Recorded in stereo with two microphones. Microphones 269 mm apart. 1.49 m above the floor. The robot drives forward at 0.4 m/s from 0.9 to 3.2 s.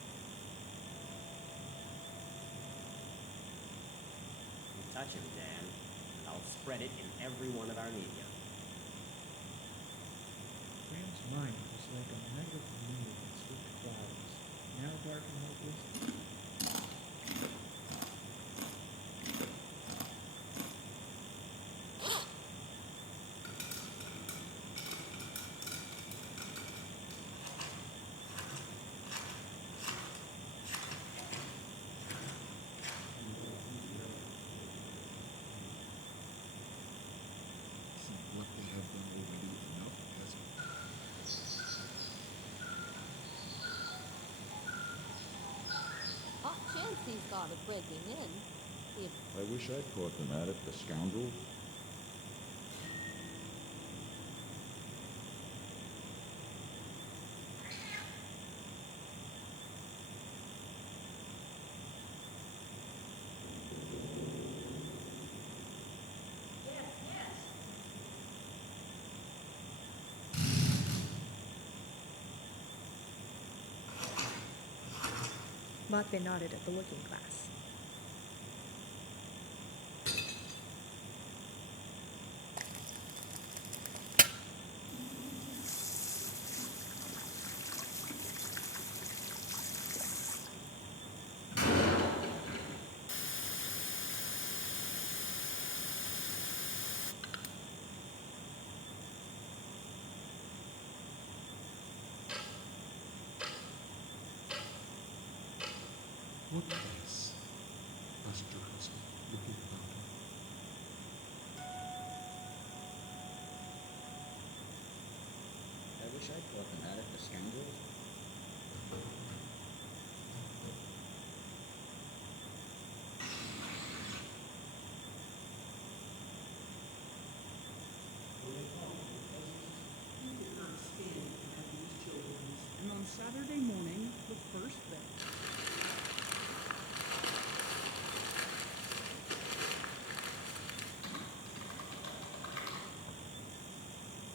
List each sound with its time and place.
4.7 s a man speaking: 10° right (ahead or behind), 1.8 m
10.9 s a man speaking: 40° right (ahead or behind), 0.9 m
15.9 s chewing: 50° right (ahead or behind), 1.4 m
22.0 s keys jangling: 15° right (ahead or behind), 0.9 m
23.4 s a pop: 75° left (ahead or behind), 4.5 m
27.3 s scissors: 75° right (ahead or behind), 4 m
31.1 s scissors: 45° left (ahead or behind), 5 m
33.1 s a man speaking: 80° left, 8.5 m
38.0 s a man speaking: 85° right, 0.9 m
40.6 s a bird: 40° right (ahead or behind), 2 m
46.4 s a woman speaking: 20° right (ahead or behind), 0.8 m
49.3 s a man speaking: centre (ahead or behind), 0.9 m
52.6 s a microwave: 45° left (ahead or behind), 10 m
57.6 s a cat meowing: 35° right (ahead or behind), 4 m
63.4 s knocking: 60° left (ahead or behind), 5 m
66.6 s a woman speaking: 55° left (ahead or behind), 7 m
70.3 s a drill: 90° left, 8.5 m
73.9 s scissors: 65° right (ahead or behind), 5 m
75.9 s a woman speaking: 40° left (ahead or behind), 0.5 m
80.0 s breaking glass: 50° left (ahead or behind), 2 m
82.6 s frying: 30° right (ahead or behind), 0.5 m
84.9 s a running tap: 10° left (ahead or behind), 0.8 m
91.5 s a door slam: 60° left (ahead or behind), 5.5 m
93.1 s a hiss: 50° left (ahead or behind), 0.5 m
97.2 s crushing: 50° left (ahead or behind), 1.2 m
102.3 s ticking: 5° right (ahead or behind), 5.5 m
106.5 s a man speaking: 80° right, 1.7 m
111.6 s a guitar: centre (ahead or behind), 5.5 m
116.0 s a man speaking: 40° left (ahead or behind), 1.6 m
118.7 s a drawer: 60° left (ahead or behind), 2.5 m
123.2 s a bird: 80° right, 3 m
128.4 s a man speaking: 35° left (ahead or behind), 9 m
130.2 s a woman speaking: 80° right, 5 m
132.8 s a woman speaking: 40° right (ahead or behind), 0.8 m
135.2 s crumpling: 60° left (ahead or behind), 2.5 m
141.0 s typing on a keyboard: 75° left (ahead or behind), 6 m
143.1 s tearing paper: 30° left (ahead or behind), 1.5 m